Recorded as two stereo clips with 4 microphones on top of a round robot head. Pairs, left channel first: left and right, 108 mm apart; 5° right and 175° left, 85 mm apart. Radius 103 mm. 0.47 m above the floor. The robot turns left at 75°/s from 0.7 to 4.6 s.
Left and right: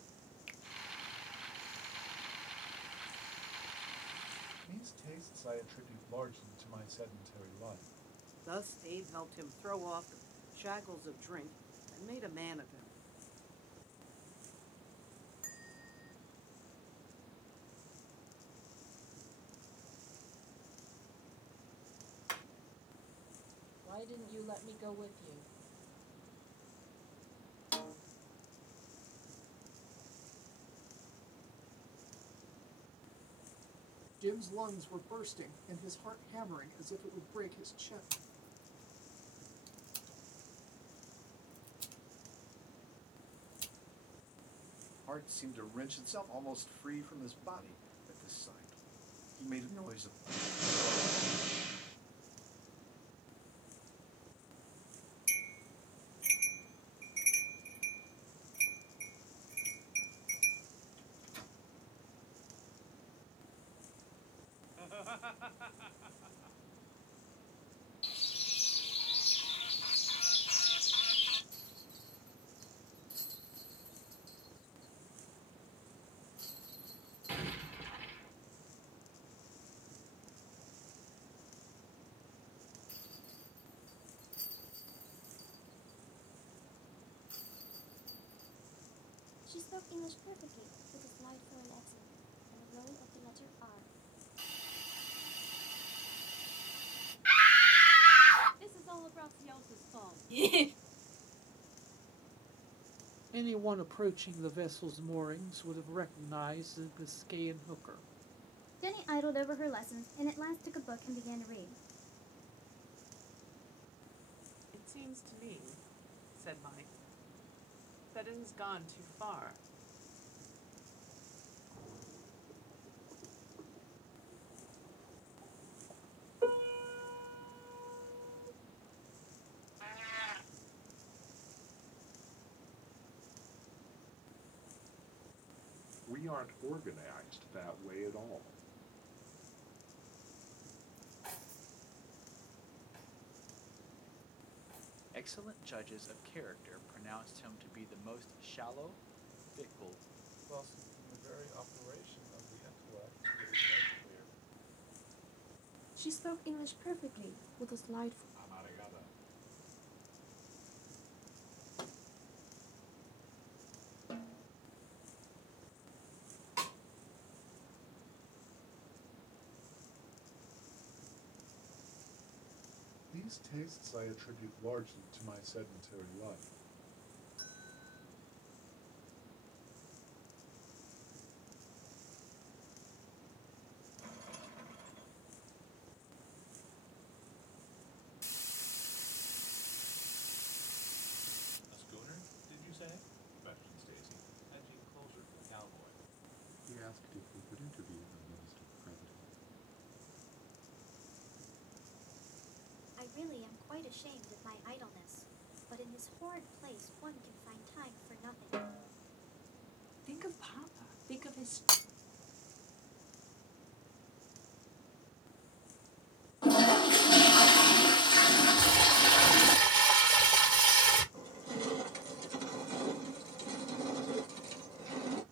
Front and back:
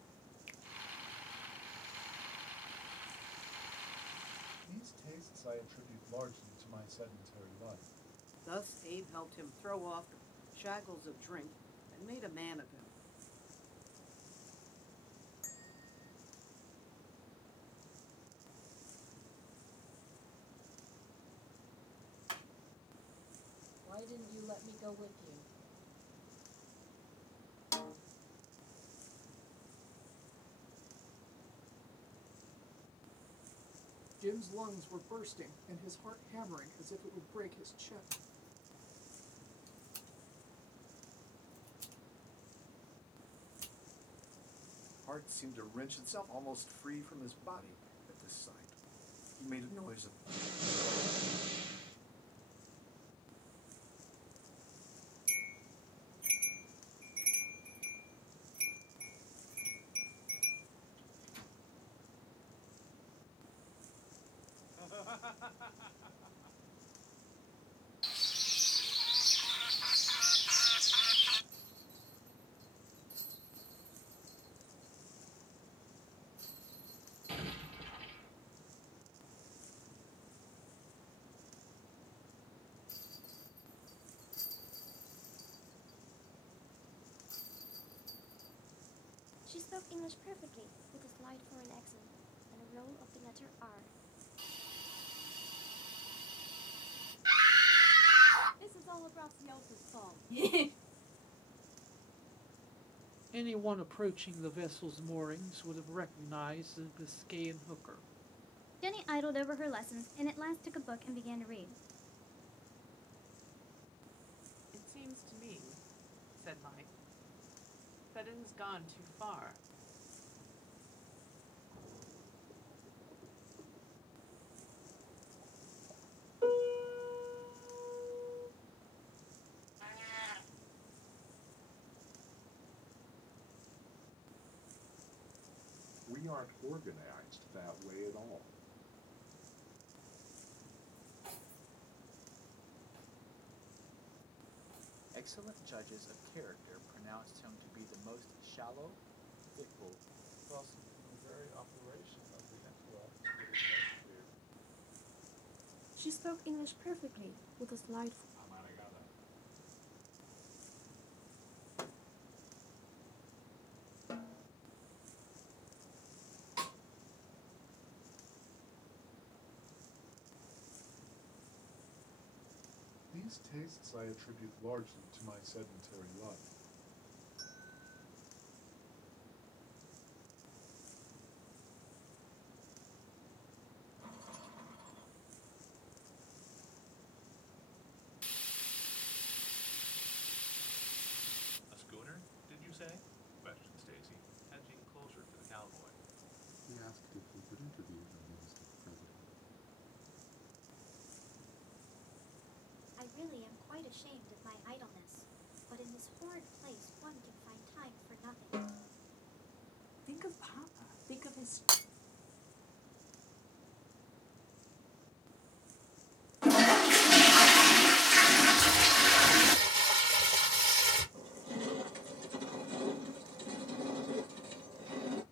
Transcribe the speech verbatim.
These tastes I attribute largely to my sedentary life. Thus, Abe helped him throw off the shackles of drink and made a man of him. Why didn't you let me go with you? Jim's lungs were bursting and his heart hammering as if it would break his chest. Heart seemed to wrench itself almost free from his body at this sight. He made a noise of... She spoke English perfectly, with a slight foreign accent, and a roll of the letter R. This is all Abraciosa's fault. Anyone approaching the vessel's moorings would have recognized the Biscayan hooker. Jenny idled over her lessons, and at last took a book and began to read. It seems to me, said Mike, that it has gone too far. We aren't organized that way at all. Excellent judges of character pronounced him to be the most shallow, fickle, thus in the very operation of the intellect it is necessary. She spoke English perfectly, with a slight... Amargada. These tastes I attribute largely to my sedentary life. A schooner, did you say? Questioned Stacy, edging closer to the cowboy. He asked if we could interview the Minister President. I really am quite ashamed of my idleness, but in this horrid place one can find time for nothing. Think of Papa. Think of his...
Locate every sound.
0.5 s a finger snap: 150° right, 0.5 m
4.7 s a man speaking: 135° right, 3.5 m
8.5 s a man speaking: 45° right, 0.8 m
15.4 s a bell: 20° right, 1.2 m
22.3 s hammering: 145° right, 3 m
23.9 s a woman speaking: 135° right, 3.5 m
27.7 s a snare drum: 25° left, 0.8 m
34.2 s a woman speaking: 130° right, 1.9 m
38.1 s scissors: 130° right, 1.3 m
45.1 s a man speaking: 30° right, 1.2 m
50.3 s an explosion: 175° right, 2 m
55.3 s a bell: 160° right, 3 m
61.0 s a microwave: 140° right, 3 m
64.8 s laughter: 15° right, 0.9 m
68.0 s a bird: 85° left, 0.5 m
71.5 s a rattle: 130° right, 2.5 m
77.3 s an explosion: 160° right, 2.5 m
82.9 s a rattle: 20° left, 1.1 m
89.5 s a woman speaking: 75° left, 0.8 m
94.4 s a hiss: 160° right, 4 m
97.2 s a scream: 165° left, 1.9 m
98.6 s a woman speaking: 10° left, 0.9 m
100.3 s a giggle: 120° right, 0.8 m
103.3 s a man speaking: 110° right, 0.8 m
108.8 s a woman speaking: 75° left, 0.9 m
114.7 s a woman speaking: 130° right, 1.2 m
121.7 s a splash: 155° right, 1.2 m
126.4 s a piano: 150° right, 1.9 m
129.8 s a cat meowing: 155° right, 3 m
136.1 s a man speaking: 165° right, 1.1 m
140.9 s cutlery clinking: straight behind, 2 m
145.1 s a man speaking: 175° left, 0.9 m
150.5 s a man speaking: 150° right, 2.5 m
153.2 s a bird: 135° right, 3 m
156.0 s a woman speaking: 135° left, 1.2 m
158.3 s a man speaking: 140° right, 3 m
161.8 s a microwave: 50° left, 0.6 m
164.1 s a snare drum: 40° left, 0.9 m
166.6 s a snare drum: 150° right, 2 m
173.1 s a man speaking: 140° right, 1.8 m
177.4 s a bell: 135° right, 2.5 m
184.0 s a rattle: 150° right, 2.5 m
188.2 s frying: 60° left, 0.5 m
191.7 s a man speaking: 85° left, 1.8 m
196.7 s a man speaking: 10° right, 1.5 m
203.0 s a woman speaking: 145° right, 2.0 m
208.5 s a snare drum: 145° right, 3.5 m
210.1 s a woman speaking: 10° left, 1.0 m
211.7 s breaking glass: 145° left, 1.1 m
216.4 s a toilet flushing: 85° left, 0.6 m
218.6 s crumpling: 140° right, 3.5 m
221.1 s crushing: 140° right, 2.5 m